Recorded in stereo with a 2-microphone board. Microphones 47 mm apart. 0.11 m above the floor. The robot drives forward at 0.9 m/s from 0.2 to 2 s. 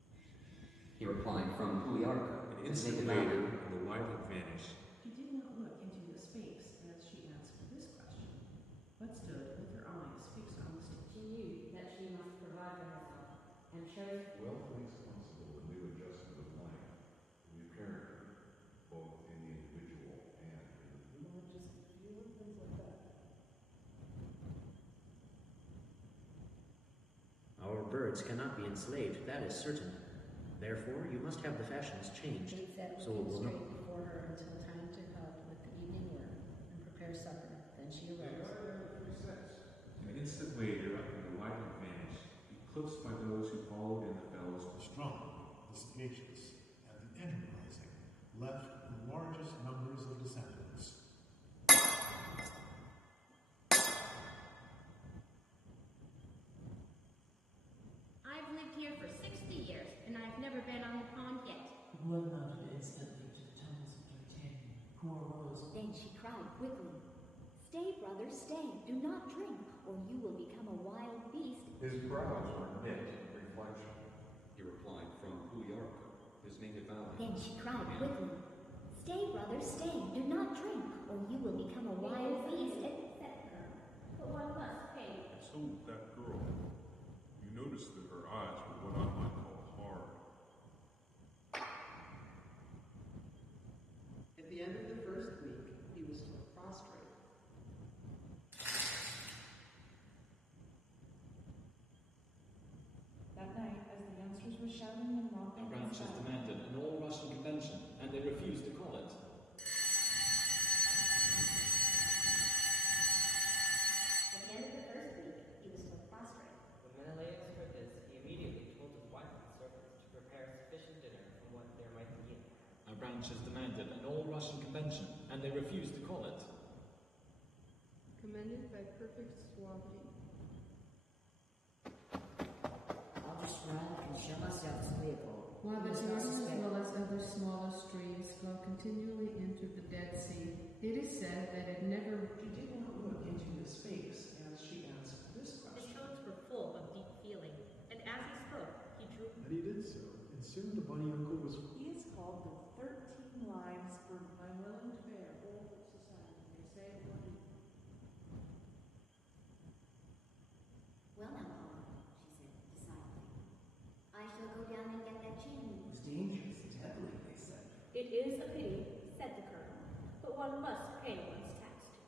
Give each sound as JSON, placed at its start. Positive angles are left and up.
{"t": 1.0, "sound": "a man speaking", "side_deg": -30, "distance_m": 2.0}
{"t": 2.5, "sound": "a man speaking", "side_deg": 5, "distance_m": 1.3}
{"t": 5.0, "sound": "a woman speaking", "side_deg": -20, "distance_m": 1.5}
{"t": 11.1, "sound": "a woman speaking", "side_deg": -45, "distance_m": 2.0}
{"t": 14.3, "sound": "a man speaking", "side_deg": -35, "distance_m": 2.5}
{"t": 21.1, "sound": "a man speaking", "side_deg": -45, "distance_m": 3.0}
{"t": 27.6, "sound": "a man speaking", "side_deg": 10, "distance_m": 1.2}
{"t": 32.5, "sound": "a woman speaking", "side_deg": -30, "distance_m": 1.8}
{"t": 38.2, "sound": "a man speaking", "side_deg": -15, "distance_m": 3.0}
{"t": 40.0, "sound": "a man speaking", "side_deg": -20, "distance_m": 1.4}
{"t": 44.8, "sound": "a man speaking", "side_deg": 25, "distance_m": 2.0}
{"t": 51.7, "sound": "breaking glass", "side_deg": 5, "distance_m": 0.6}
{"t": 58.2, "sound": "a woman speaking", "side_deg": -20, "distance_m": 1.8}
{"t": 61.9, "sound": "a woman speaking", "side_deg": -55, "distance_m": 3.0}
{"t": 65.7, "sound": "a woman speaking", "side_deg": 10, "distance_m": 1.5}
{"t": 71.8, "sound": "a man speaking", "side_deg": -50, "distance_m": 4.0}
{"t": 74.6, "sound": "a man speaking", "side_deg": 15, "distance_m": 2.0}
{"t": 77.2, "sound": "a woman speaking", "side_deg": -5, "distance_m": 1.2}
{"t": 82.0, "sound": "a woman speaking", "side_deg": -15, "distance_m": 2.5}
{"t": 85.3, "sound": "a man speaking", "side_deg": -15, "distance_m": 1.1}
{"t": 91.5, "sound": "a clap", "side_deg": 15, "distance_m": 2.5}
{"t": 94.4, "sound": "a woman speaking", "side_deg": 25, "distance_m": 2.5}
{"t": 98.5, "sound": "crushing", "side_deg": -45, "distance_m": 2.5}
{"t": 103.4, "sound": "a woman speaking", "side_deg": 10, "distance_m": 2.5}
{"t": 105.6, "sound": "a man speaking", "side_deg": 5, "distance_m": 2.5}
{"t": 109.6, "sound": "a fire alarm", "side_deg": 15, "distance_m": 2.0}
{"t": 114.3, "sound": "a woman speaking", "side_deg": -15, "distance_m": 3.0}
{"t": 116.8, "sound": "a man speaking", "side_deg": -30, "distance_m": 2.5}
{"t": 122.9, "sound": "a man speaking", "side_deg": -25, "distance_m": 1.3}
{"t": 128.2, "sound": "a woman speaking", "side_deg": -20, "distance_m": 1.1}
{"t": 131.8, "sound": "running footsteps", "side_deg": 20, "distance_m": 0.7}
{"t": 133.2, "sound": "a man speaking", "side_deg": -40, "distance_m": 1.6}
{"t": 135.6, "sound": "a woman speaking", "side_deg": -40, "distance_m": 1.3}
{"t": 142.4, "sound": "a woman speaking", "side_deg": -15, "distance_m": 2.0}
{"t": 145.8, "sound": "a woman speaking", "side_deg": 15, "distance_m": 1.1}
{"t": 149.4, "sound": "a man speaking", "side_deg": -10, "distance_m": 2.0}
{"t": 151.8, "sound": "a woman speaking", "side_deg": -5, "distance_m": 2.5}
{"t": 154.4, "sound": "a woman speaking", "side_deg": 0, "distance_m": 1.5}
{"t": 161.2, "sound": "a woman speaking", "side_deg": -5, "distance_m": 2.0}
{"t": 165.9, "sound": "a woman speaking", "side_deg": -65, "distance_m": 4.0}
{"t": 167.9, "sound": "a woman speaking", "side_deg": -35, "distance_m": 1.8}